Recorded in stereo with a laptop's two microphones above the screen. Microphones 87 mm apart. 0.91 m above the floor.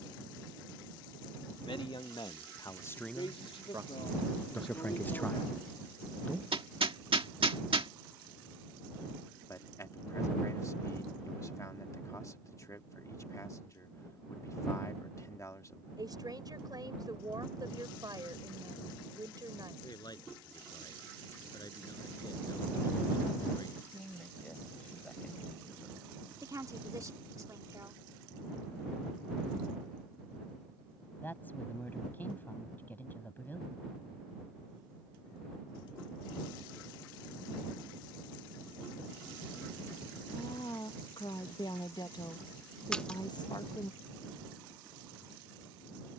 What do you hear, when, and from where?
1.6 s a man speaking: 65° left (ahead or behind); by 4.0 s 50° right (ahead or behind)
3.0 s a man speaking: 75° left (ahead or behind)
4.5 s a man speaking: 20° left (ahead or behind)
6.5 s hammering: 75° right (ahead or behind)
9.5 s a man speaking: 35° left (ahead or behind)
16.0 s a woman speaking: 45° right (ahead or behind)
19.8 s a man speaking: 50° left (ahead or behind)
23.9 s a woman speaking: 10° left (ahead or behind)
26.4 s a woman speaking: 40° right (ahead or behind)
31.2 s a woman speaking: 20° left (ahead or behind)
40.3 s a woman speaking: 50° left (ahead or behind)
42.9 s a splash: 10° left (ahead or behind)